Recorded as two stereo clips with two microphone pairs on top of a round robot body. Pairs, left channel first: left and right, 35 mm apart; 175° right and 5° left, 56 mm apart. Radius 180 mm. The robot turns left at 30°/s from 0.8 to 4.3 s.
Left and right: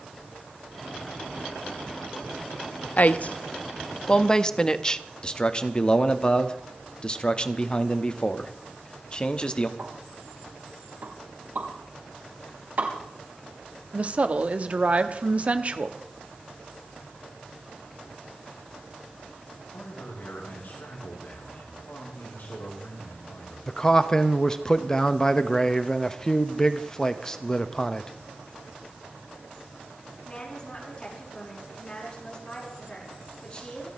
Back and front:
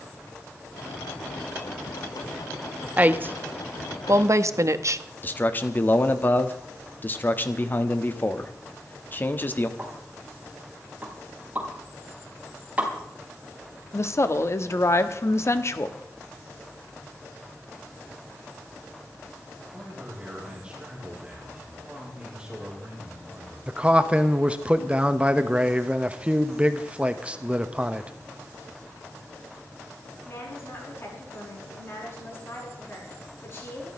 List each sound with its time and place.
3.0 s a woman speaking: 70° left, 1.0 m; by 5.0 s 30° left, 1.0 m
5.2 s a man speaking: 140° left, 1.4 m
9.8 s a pop: 60° right, 5 m
13.9 s a woman speaking: 145° right, 1.3 m
19.7 s a man speaking: 80° left, 4.5 m
23.7 s a man speaking: 65° left, 1.3 m
30.2 s a woman speaking: 145° left, 7.5 m